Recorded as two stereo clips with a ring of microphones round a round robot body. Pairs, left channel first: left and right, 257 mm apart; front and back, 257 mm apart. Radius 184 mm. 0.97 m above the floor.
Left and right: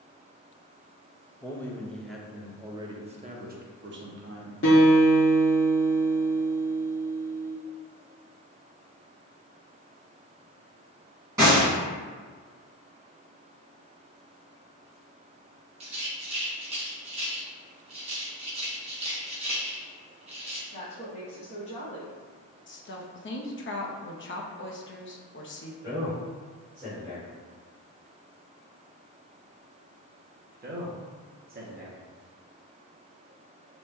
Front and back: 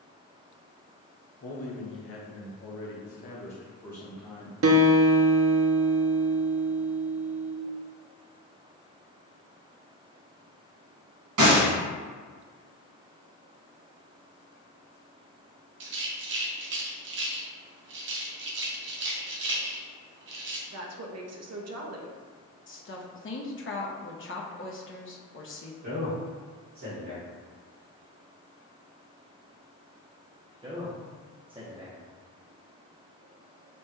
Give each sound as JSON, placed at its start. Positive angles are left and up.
{"t": 1.4, "sound": "a man speaking", "azimuth_deg": 10, "distance_m": 1.4}
{"t": 4.6, "sound": "a guitar", "azimuth_deg": 145, "distance_m": 0.7}
{"t": 11.4, "sound": "a gunshot", "azimuth_deg": -170, "distance_m": 1.7}
{"t": 15.8, "sound": "a rattle", "azimuth_deg": -155, "distance_m": 0.6}
{"t": 20.7, "sound": "a woman speaking", "azimuth_deg": 160, "distance_m": 0.9}
{"t": 22.7, "sound": "a woman speaking", "azimuth_deg": 45, "distance_m": 0.9}
{"t": 25.8, "sound": "a man speaking", "azimuth_deg": -170, "distance_m": 1.6}
{"t": 30.6, "sound": "a man speaking", "azimuth_deg": -120, "distance_m": 0.7}